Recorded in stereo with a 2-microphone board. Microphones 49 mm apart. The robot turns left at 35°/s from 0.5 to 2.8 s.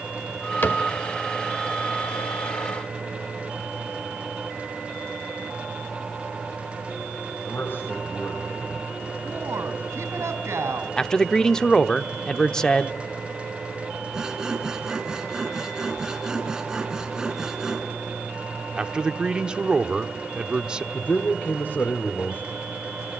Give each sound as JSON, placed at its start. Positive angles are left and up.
{"t": 0.6, "sound": "a cupboard door", "side_deg": 40, "distance_m": 1.7}
{"t": 7.4, "sound": "a man speaking", "side_deg": 50, "distance_m": 3.0}
{"t": 9.2, "sound": "a woman speaking", "side_deg": -65, "distance_m": 3.0}
{"t": 11.0, "sound": "a man speaking", "side_deg": 15, "distance_m": 0.8}
{"t": 14.1, "sound": "sawing", "side_deg": -15, "distance_m": 2.5}
{"t": 18.8, "sound": "a man speaking", "side_deg": -20, "distance_m": 0.8}
{"t": 20.9, "sound": "a man speaking", "side_deg": 40, "distance_m": 1.2}